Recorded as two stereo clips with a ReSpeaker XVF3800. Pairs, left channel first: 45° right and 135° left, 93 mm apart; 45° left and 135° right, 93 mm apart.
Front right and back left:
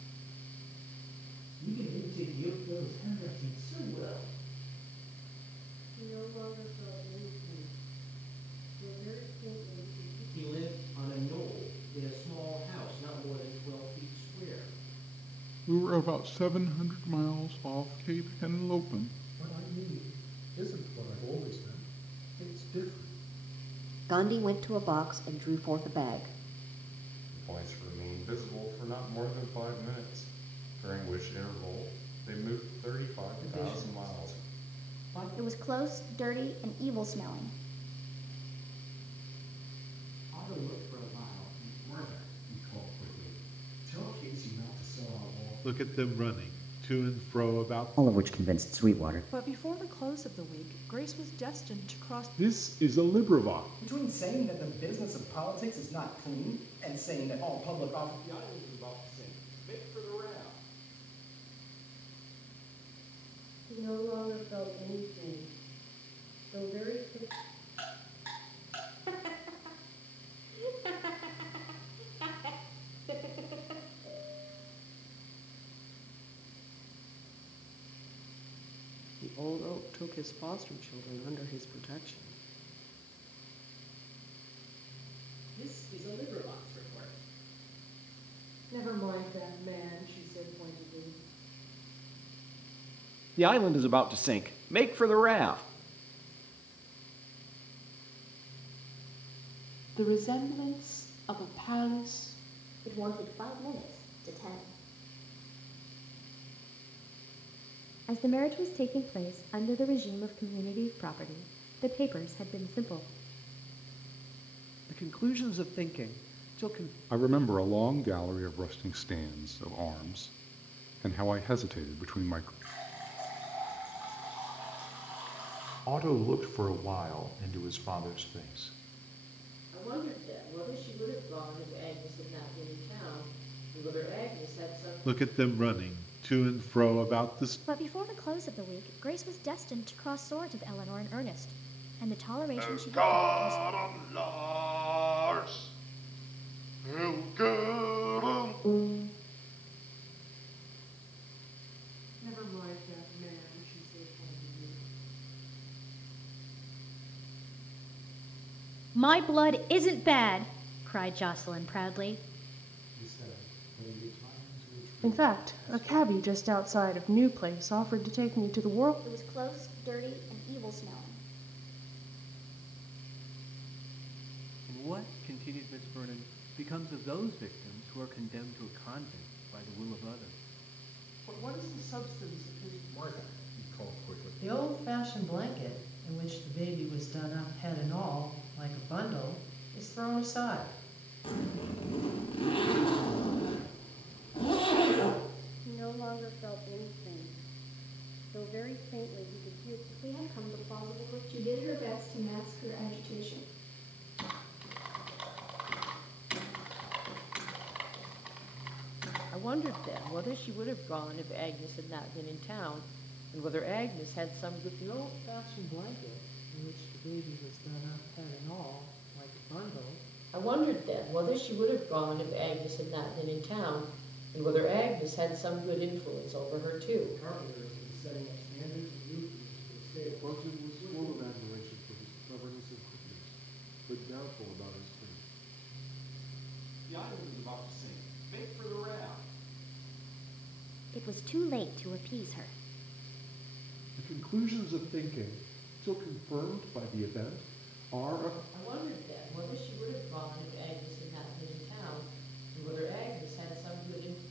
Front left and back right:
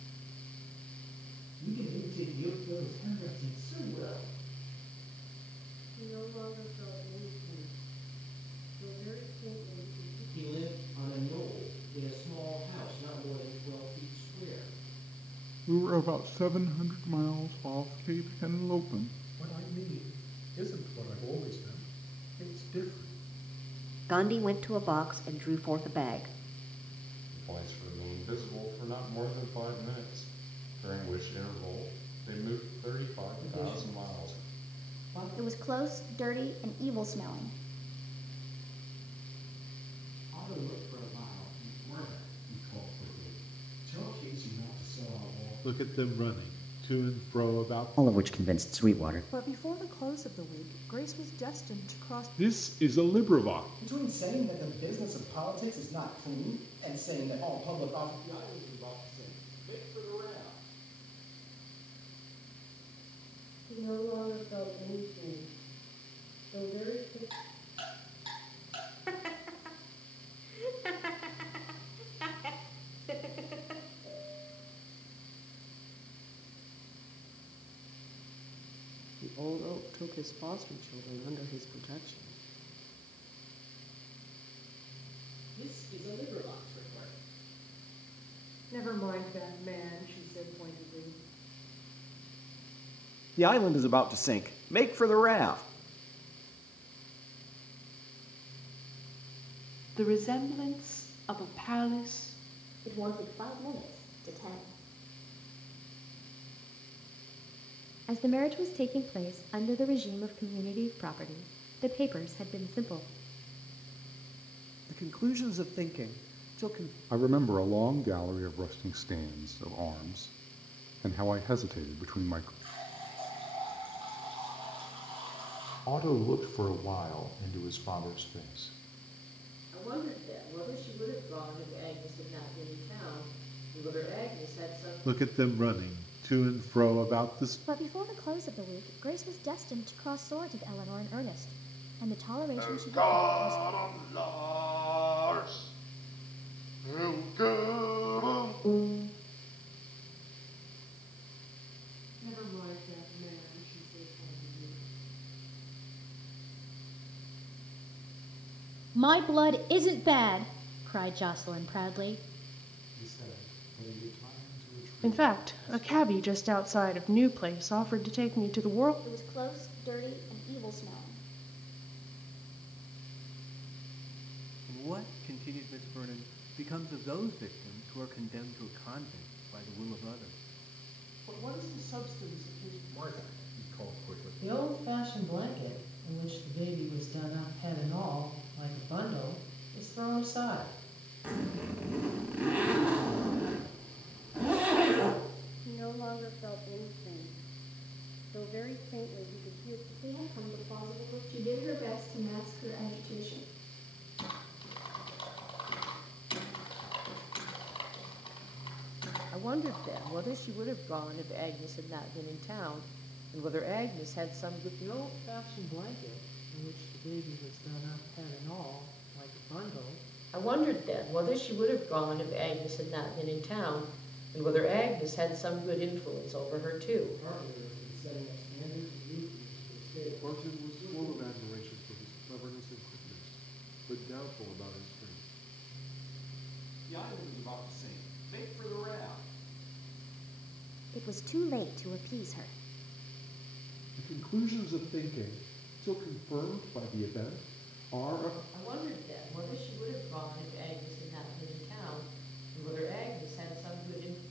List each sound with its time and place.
1.6 s a man speaking: 170° left, 5.5 m
6.0 s a woman speaking: 145° left, 6.5 m
10.3 s a man speaking: 155° right, 6.5 m
15.7 s a man speaking: 135° right, 0.6 m
19.4 s a man speaking: 135° left, 3 m
24.1 s a woman speaking: 155° left, 1.0 m
27.3 s a man speaking: 170° right, 3 m
33.4 s a man speaking: 135° right, 5 m
35.4 s a woman speaking: straight behind, 1.3 m
40.3 s a man speaking: 170° right, 6 m
41.8 s a man speaking: 170° right, 8.5 m
45.6 s a man speaking: 35° left, 1.1 m
48.0 s a man speaking: 140° left, 0.6 m
49.3 s a woman speaking: 35° left, 1.0 m
52.4 s a man speaking: 135° left, 0.6 m
53.8 s a man speaking: 115° right, 4 m
58.2 s a man speaking: 135° right, 2.5 m
63.7 s a woman speaking: 80° left, 3 m
67.3 s ticking: 160° right, 7.5 m
69.1 s laughter: 140° left, 1.9 m
74.0 s a piano: straight behind, 6 m
79.2 s a woman speaking: 125° right, 1.1 m
85.6 s a man speaking: 170° right, 8 m
88.7 s a woman speaking: 115° left, 2.5 m
93.4 s a man speaking: 70° left, 0.6 m
100.0 s a woman speaking: 30° right, 1.4 m
102.8 s a woman speaking: 175° right, 2 m
108.1 s a woman speaking: 60° right, 0.8 m
114.9 s a man speaking: 105° right, 0.9 m
117.1 s a man speaking: 135° right, 0.7 m
122.6 s a running tap: 150° right, 5 m
125.9 s a man speaking: 55° left, 1.5 m
129.7 s a woman speaking: 170° left, 9.5 m
135.1 s a man speaking: 130° right, 0.8 m
137.7 s a woman speaking: 135° right, 0.7 m
142.6 s singing: 35° left, 1.4 m
148.6 s a piano: 5° left, 1.0 m
152.2 s a woman speaking: 165° right, 5 m
158.9 s a woman speaking: 120° right, 0.8 m
162.9 s a man speaking: 135° left, 4 m
165.0 s a woman speaking: 140° left, 0.8 m
169.0 s a woman speaking: 85° left, 1.7 m
174.7 s a man speaking: 175° right, 1.1 m
181.3 s a woman speaking: 120° right, 4 m
182.9 s a man speaking: 90° right, 3 m
184.4 s a woman speaking: 130° right, 4 m
191.2 s a zipper: 60° right, 2.5 m
195.7 s a woman speaking: straight ahead, 1.5 m
199.9 s a woman speaking: 125° right, 2 m
201.3 s a woman speaking: 165° left, 9 m
204.2 s typing on a keyboard: 60° left, 3 m
209.3 s a woman speaking: 105° right, 0.9 m
214.8 s a woman speaking: 20° right, 1.9 m
220.3 s a woman speaking: 125° left, 2.5 m
227.1 s a man speaking: 140° right, 7 m
230.2 s a man speaking: 125° left, 1.5 m
236.9 s a man speaking: 100° left, 4.5 m
240.9 s a woman speaking: 15° left, 0.7 m
244.0 s a man speaking: 75° left, 1.6 m
248.5 s a woman speaking: 150° left, 6 m